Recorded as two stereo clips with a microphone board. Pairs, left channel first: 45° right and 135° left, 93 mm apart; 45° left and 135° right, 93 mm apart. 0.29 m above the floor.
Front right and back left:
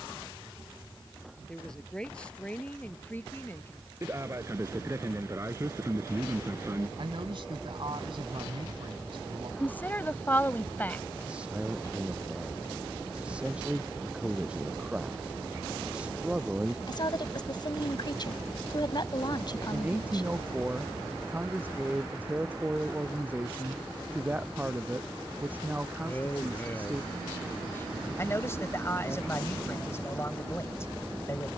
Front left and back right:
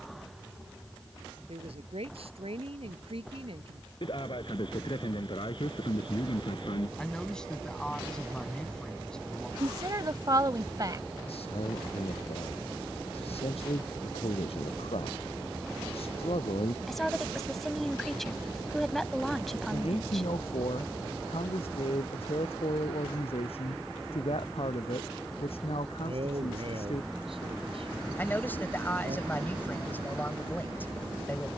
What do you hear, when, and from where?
1.5 s a woman speaking: 130° right; by 3.9 s 110° right
4.0 s a man speaking: 75° left
7.0 s a man speaking: 125° left
9.6 s a woman speaking: 105° right
11.3 s a man speaking: 55° left
16.9 s a woman speaking: 40° right
19.7 s a man speaking: 60° left
26.0 s a man speaking: 115° right
28.2 s a man speaking: 10° right